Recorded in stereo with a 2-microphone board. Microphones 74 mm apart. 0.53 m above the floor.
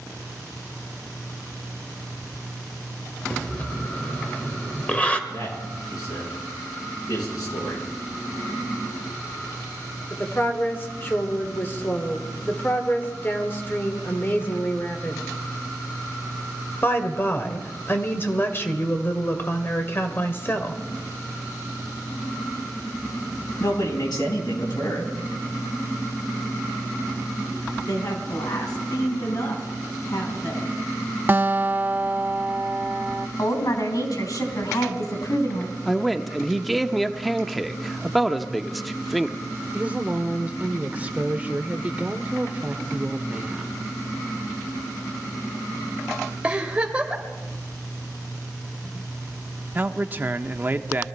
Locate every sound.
3.3 s breathing: 20° left (ahead or behind), 1.6 m
5.3 s a man speaking: 70° left (ahead or behind), 7.5 m
10.1 s a woman speaking: 30° left (ahead or behind), 2.0 m
16.8 s a woman speaking: 35° left (ahead or behind), 1.7 m
23.6 s a man speaking: 80° left, 4.5 m
27.9 s a woman speaking: 70° left (ahead or behind), 4.5 m
31.3 s a guitar: 30° right (ahead or behind), 0.7 m
33.4 s a woman speaking: 65° left (ahead or behind), 4 m
35.9 s a man speaking: centre (ahead or behind), 0.7 m
39.7 s a woman speaking: 25° right (ahead or behind), 1.4 m
46.4 s a giggle: 20° right (ahead or behind), 2 m
49.8 s a man speaking: 30° right (ahead or behind), 0.8 m